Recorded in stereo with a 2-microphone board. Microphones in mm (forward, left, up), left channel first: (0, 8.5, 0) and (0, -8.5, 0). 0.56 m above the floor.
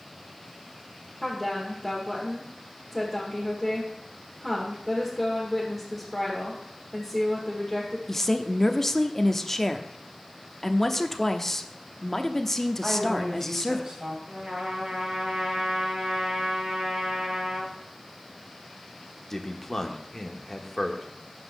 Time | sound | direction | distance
1.2 | a woman speaking | centre (ahead or behind) | 1.5 m
8.1 | a woman speaking | 15° left (ahead or behind) | 0.7 m
12.8 | a woman speaking | 55° right (ahead or behind) | 3 m
14.3 | a trumpet | 70° right (ahead or behind) | 5.5 m
19.3 | a man speaking | 20° left (ahead or behind) | 1.0 m